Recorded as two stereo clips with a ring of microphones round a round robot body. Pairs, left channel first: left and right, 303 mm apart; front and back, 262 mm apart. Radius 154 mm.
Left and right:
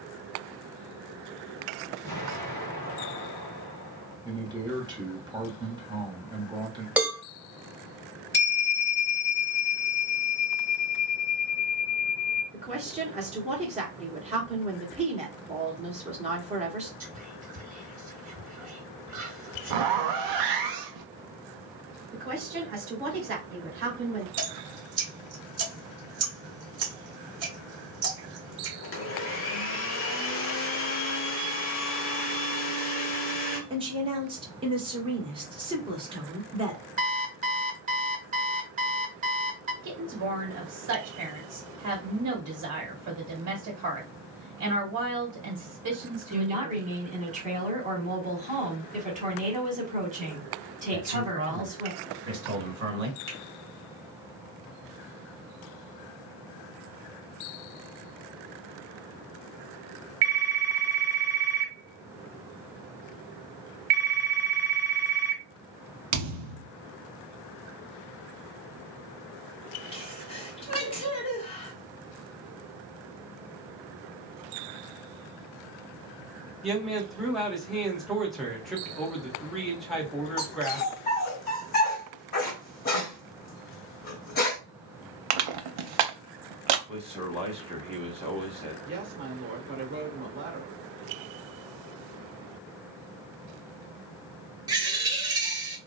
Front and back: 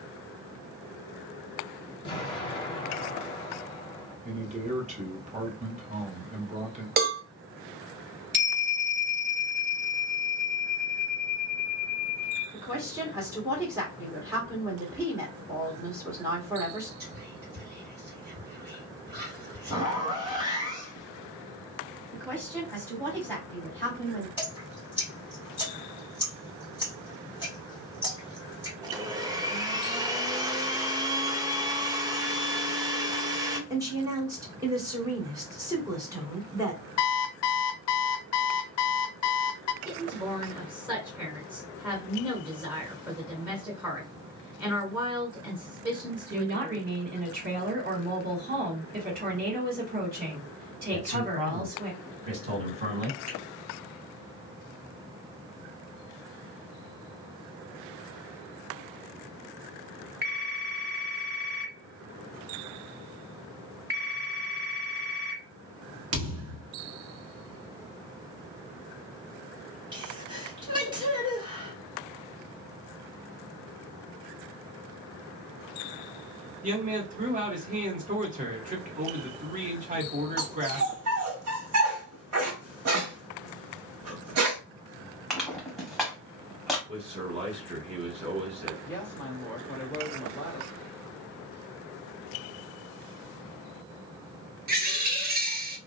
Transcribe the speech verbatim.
In a day or two, Park went home and brought it. The question as to what exactly would happen when the P met baldness was now forever stupid. The question as to what exactly would happen when and she announced in the serenest, simplest tone that kittens born of such parents have no desire for the domestic hearth and are wild and suspicions to do not remain in a trailer or mobile home if a tornado is approaching. Take That's cover elsewhere. Chris told him firmly. The young man threw out his hands towards her and tripped over the three-inch high border of grass. With Sir Leicester, he was always said, "Yes, my lord, but I wrote him a letter."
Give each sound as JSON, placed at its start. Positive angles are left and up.
{"t": 2.0, "sound": "an explosion", "azimuth_deg": 25, "distance_m": 1.4}
{"t": 4.2, "sound": "a man speaking", "azimuth_deg": -150, "distance_m": 1.1}
{"t": 7.0, "sound": "a cowbell", "azimuth_deg": -170, "distance_m": 0.9}
{"t": 8.3, "sound": "a bell", "azimuth_deg": 170, "distance_m": 1.6}
{"t": 12.5, "sound": "a woman speaking", "azimuth_deg": -115, "distance_m": 1.4}
{"t": 17.0, "sound": "whispering", "azimuth_deg": -145, "distance_m": 1.6}
{"t": 19.7, "sound": "a zipper", "azimuth_deg": -105, "distance_m": 0.7}
{"t": 22.1, "sound": "a woman speaking", "azimuth_deg": -80, "distance_m": 1.6}
{"t": 24.4, "sound": "dripping", "azimuth_deg": -105, "distance_m": 1.8}
{"t": 28.8, "sound": "a blender", "azimuth_deg": 110, "distance_m": 0.9}
{"t": 33.7, "sound": "a woman speaking", "azimuth_deg": -130, "distance_m": 1.2}
{"t": 37.0, "sound": "an alarm clock", "azimuth_deg": -25, "distance_m": 0.5}
{"t": 39.8, "sound": "a woman speaking", "azimuth_deg": -110, "distance_m": 1.3}
{"t": 46.3, "sound": "a woman speaking", "azimuth_deg": -145, "distance_m": 1.7}
{"t": 50.9, "sound": "a man speaking", "azimuth_deg": -125, "distance_m": 2.0}
{"t": 53.3, "sound": "a finger snap", "azimuth_deg": -125, "distance_m": 1.6}
{"t": 60.2, "sound": "a phone ringing", "azimuth_deg": -125, "distance_m": 1.4}
{"t": 66.1, "sound": "a thud", "azimuth_deg": -130, "distance_m": 0.9}
{"t": 69.9, "sound": "a sneeze", "azimuth_deg": 135, "distance_m": 1.3}
{"t": 76.6, "sound": "a man speaking", "azimuth_deg": 180, "distance_m": 1.2}
{"t": 80.4, "sound": "a dog barking", "azimuth_deg": 150, "distance_m": 1.1}
{"t": 85.3, "sound": "crushing", "azimuth_deg": -90, "distance_m": 0.7}
{"t": 86.9, "sound": "a man speaking", "azimuth_deg": -140, "distance_m": 1.1}
{"t": 88.8, "sound": "a woman speaking", "azimuth_deg": -80, "distance_m": 1.3}
{"t": 94.7, "sound": "a bird", "azimuth_deg": -160, "distance_m": 1.0}